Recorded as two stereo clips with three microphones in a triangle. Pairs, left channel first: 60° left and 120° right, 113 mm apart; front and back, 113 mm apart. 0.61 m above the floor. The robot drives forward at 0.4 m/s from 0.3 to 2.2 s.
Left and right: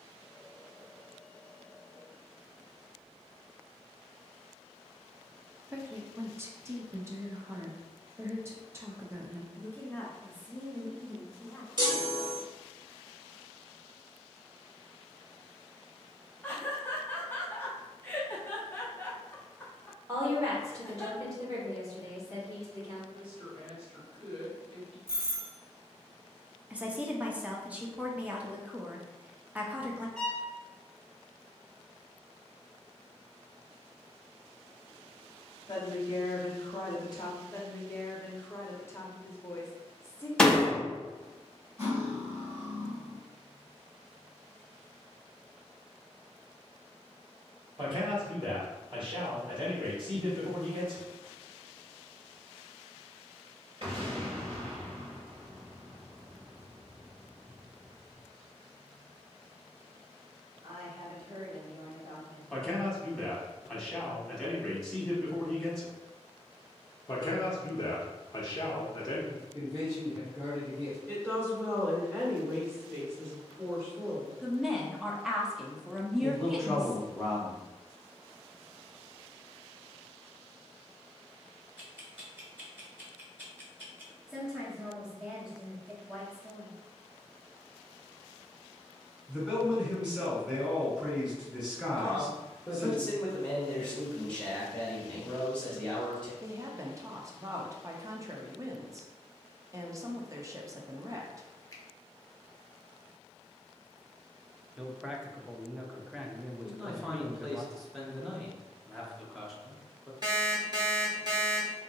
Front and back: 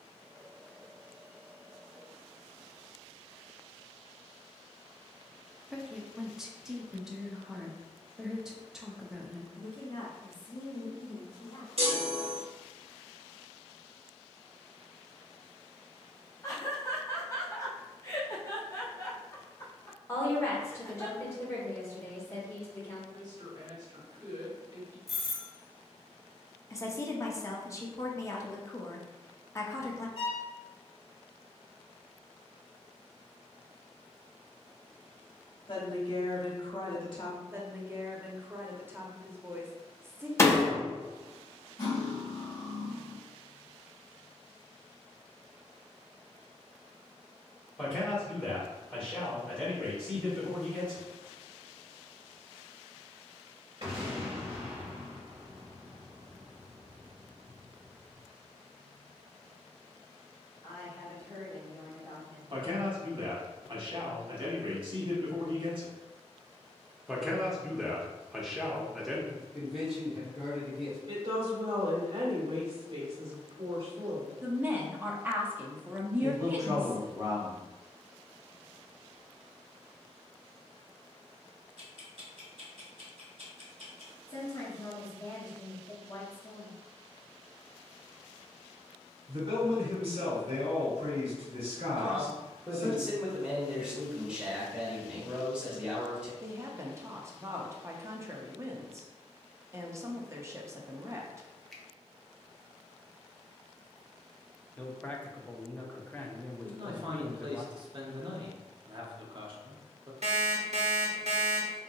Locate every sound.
5.7 s a woman speaking: 100° right, 0.6 m
9.6 s a woman speaking: 10° right, 0.9 m
11.8 s a chime: 165° right, 1.0 m
16.4 s laughter: 10° left, 0.9 m
20.1 s a woman speaking: 65° right, 1.4 m
23.1 s a woman speaking: 135° right, 2.0 m
25.1 s a doorbell: 100° right, 1.0 m
26.7 s a woman speaking: 50° right, 0.7 m
30.2 s a violin: 25° right, 0.6 m
35.7 s a woman speaking: 25° left, 1.2 m
37.5 s a woman speaking: 115° left, 0.7 m
40.4 s a door slam: 15° right, 0.7 m
41.8 s cutlery clinking: 55° right, 1.7 m
47.8 s a man speaking: 80° right, 1.7 m
53.8 s an explosion: 145° right, 1.7 m
60.6 s a woman speaking: 70° right, 1.8 m
62.5 s a man speaking: 145° left, 1.2 m
67.1 s a man speaking: 90° left, 0.7 m
69.3 s a man speaking: 100° right, 1.3 m
71.1 s a woman speaking: 175° left, 1.6 m
74.4 s a woman speaking: 155° left, 0.6 m
76.2 s a man speaking: 145° left, 1.2 m
81.8 s ticking: 165° left, 1.4 m
84.3 s a woman speaking: 40° right, 0.9 m
89.3 s a man speaking: 155° left, 1.6 m
92.0 s a man speaking: 115° left, 1.2 m
96.4 s a woman speaking: 145° right, 0.6 m
101.7 s a finger snap: 85° left, 0.7 m
104.8 s a man speaking: 45° right, 0.5 m
106.6 s a man speaking: 150° left, 0.8 m
110.2 s an alarm clock: 170° right, 1.1 m